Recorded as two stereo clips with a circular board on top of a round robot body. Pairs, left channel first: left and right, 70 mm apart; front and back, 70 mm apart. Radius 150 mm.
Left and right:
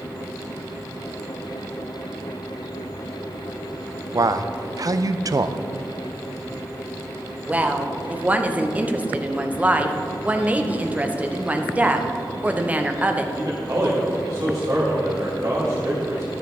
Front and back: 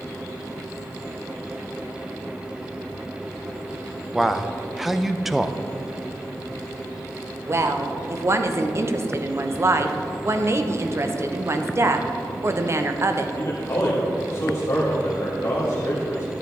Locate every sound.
4.1 s a man speaking: 95° right, 0.6 m
7.5 s a woman speaking: 150° right, 1.0 m
13.4 s a man speaking: 45° right, 1.5 m